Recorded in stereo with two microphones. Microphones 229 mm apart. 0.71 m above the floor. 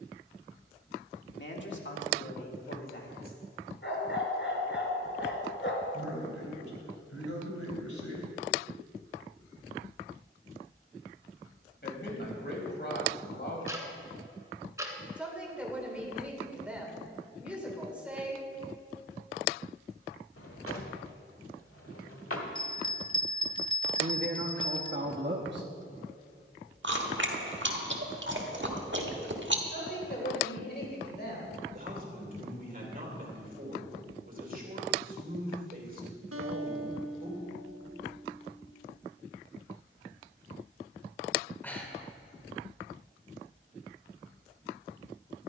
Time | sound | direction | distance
1.3 | a man speaking | 50° left (ahead or behind) | 1.7 m
3.8 | a dog barking | 55° left (ahead or behind) | 2.5 m
5.9 | a man speaking | 80° left | 3.5 m
11.8 | a man speaking | 50° left (ahead or behind) | 4 m
13.7 | ticking | 15° right (ahead or behind) | 1.7 m
15.2 | a woman speaking | 5° right (ahead or behind) | 3 m
20.4 | a drawer | 75° left (ahead or behind) | 1.3 m
22.6 | a bell | 20° left (ahead or behind) | 0.5 m
24.0 | a man speaking | 50° right (ahead or behind) | 1.0 m
26.8 | chewing | 55° right (ahead or behind) | 1.4 m
29.7 | a woman speaking | 45° left (ahead or behind) | 4 m
31.7 | a man speaking | 40° right (ahead or behind) | 3.5 m
36.3 | a guitar | 75° right (ahead or behind) | 0.7 m
41.6 | breathing | 5° left (ahead or behind) | 1.8 m